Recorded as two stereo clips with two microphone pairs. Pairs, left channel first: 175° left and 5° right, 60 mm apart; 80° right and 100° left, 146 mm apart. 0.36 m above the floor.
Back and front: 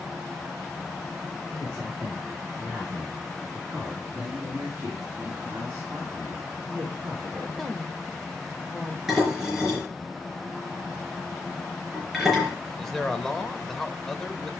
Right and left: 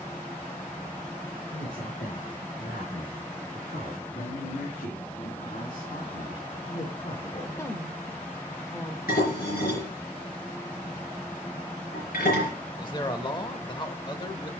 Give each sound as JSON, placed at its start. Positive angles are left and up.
{"t": 1.5, "sound": "a man speaking", "azimuth_deg": -70, "distance_m": 6.5}
{"t": 7.6, "sound": "a woman speaking", "azimuth_deg": -105, "distance_m": 1.0}
{"t": 9.1, "sound": "dishes clattering", "azimuth_deg": -90, "distance_m": 4.5}
{"t": 12.8, "sound": "a man speaking", "azimuth_deg": -100, "distance_m": 1.0}